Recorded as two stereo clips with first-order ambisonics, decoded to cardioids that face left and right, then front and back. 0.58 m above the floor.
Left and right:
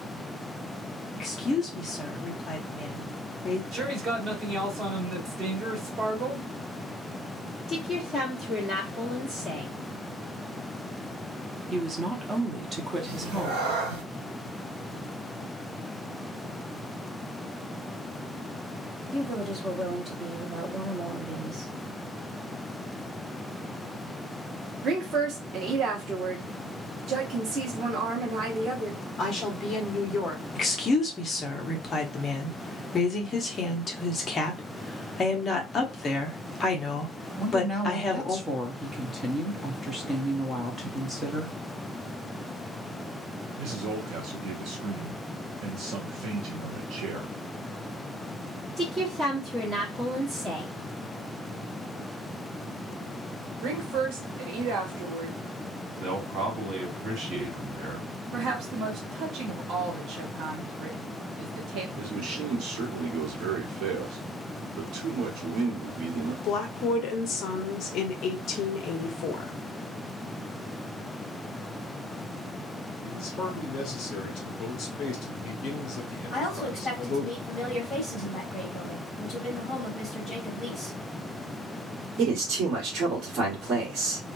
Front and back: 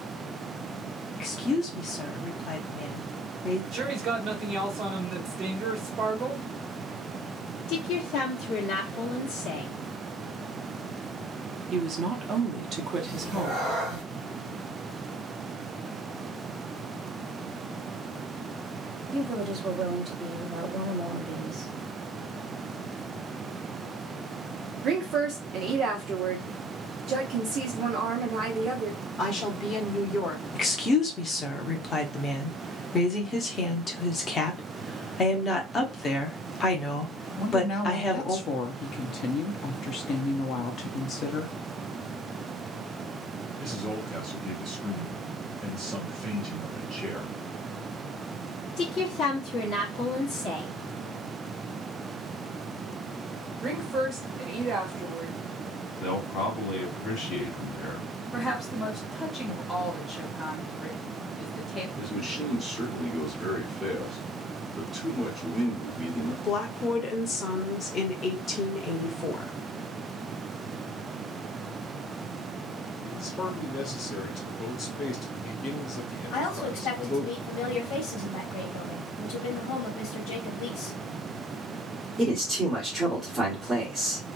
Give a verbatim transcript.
Excuse me, sir, replied the man. Are sure he's got nothing else on him that's dangerous, Sparkle? Stick your thumb through a knothole and say. He was not only to quit his home. Few villagers were willing to be without one or more of these. Drink first and eat afterward. Judd can seize one arm and I the other. I shall be in New York. Excuse me, sir, replied the man, raising his hand to his cap. I am not up there, I know, I but now I have... That's for, he continued, after standing a while to consider. Missus Oldcastle gave a scream and sunk fainting on a chair. Stick your thumb through a knothole and say. Drink first and eat afterward. They'll probably appreciate them there. Perhaps the most touching of all that Chopin has written is the tale. His machine certainly goes very fast, but too much wind would be the... Blackwood and Sons in eighteen eighty-four. It's hardly necessary to devote space to the beginnings of the enterprise. I also expected to meet familiar faces in that great building, which had been the home of Mister Jacob Leese. It is too much trouble to find a place.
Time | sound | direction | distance
1.1 | a woman speaking | 30° left | 0.6 m
3.7 | a man speaking | 135° right | 1.5 m
7.7 | a woman speaking | 10° left | 1.2 m
11.7 | a woman speaking | 145° right | 0.6 m
13.1 | a cat meowing | 105° right | 1.4 m
19.1 | a woman speaking | 125° right | 0.8 m
24.8 | a woman speaking | 140° right | 1.0 m
29.2 | a woman speaking | 30° left | 1.1 m
30.5 | a woman speaking | 40° left | 0.8 m
37.4 | a woman speaking | 10° right | 0.7 m
43.6 | a man speaking | 100° right | 0.7 m
48.8 | a woman speaking | 25° right | 1.4 m
53.6 | a woman speaking | 110° right | 1.4 m
56.0 | a man speaking | 45° right | 1.7 m
58.3 | a woman speaking | 90° right | 0.8 m
62.0 | a man speaking | 100° right | 1.3 m
66.4 | a woman speaking | 50° left | 0.9 m
73.0 | a man speaking | 55° left | 1.5 m
76.3 | a woman speaking | 15° left | 1.5 m
82.2 | a man speaking | 105° right | 1.6 m